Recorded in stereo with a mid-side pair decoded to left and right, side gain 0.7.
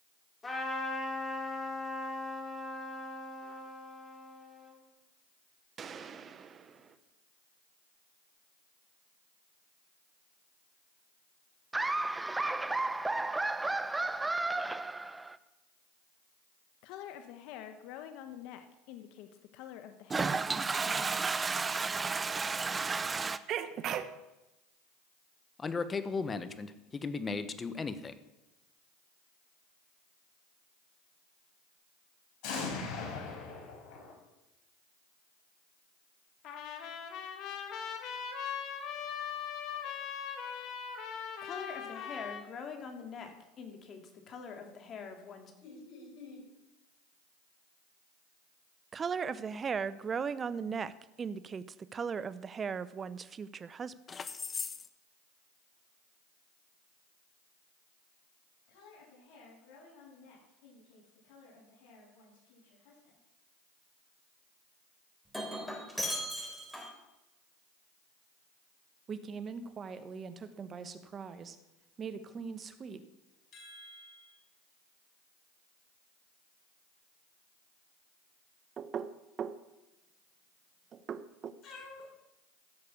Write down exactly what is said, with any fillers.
Color of the hair growing on the neck indicates the color of the hair. Under a capable management, he can be made to do anything. Color of the hair growing on the neck indicates the color of the hair of one's... Color of the hair growing on the neck indicates the color of the hair of one's future husband. Color of the hair growing on the neck indicates the color of the hair of one's future husband. We came in quietly and took them by surprise, made a clean sweep.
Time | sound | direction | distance
0.4 | a trumpet | 15° left | 3 m
5.8 | a gunshot | 35° right | 0.9 m
11.7 | laughter | 10° right | 0.8 m
16.8 | a woman speaking | 65° left | 1.1 m
20.1 | a toilet flushing | 20° right | 0.6 m
23.5 | a sneeze | 50° right | 1.2 m
25.6 | a man speaking | 20° left | 1.1 m
32.4 | an explosion | 70° left | 4.5 m
36.4 | a trumpet | 55° left | 2 m
41.4 | a woman speaking | 40° left | 2.5 m
45.6 | laughter | 60° left | 7 m
48.9 | a woman speaking | 30° right | 0.6 m
54.1 | keys jangling | 25° left | 0.8 m
58.7 | a woman speaking | 65° left | 9 m
65.2 | breaking glass | 5° left | 3.5 m
69.1 | a woman speaking | 35° right | 1.4 m
73.5 | a chime | 45° left | 5.5 m
78.8 | knocking | 40° right | 0.8 m
81.6 | a cat meowing | 45° left | 6.5 m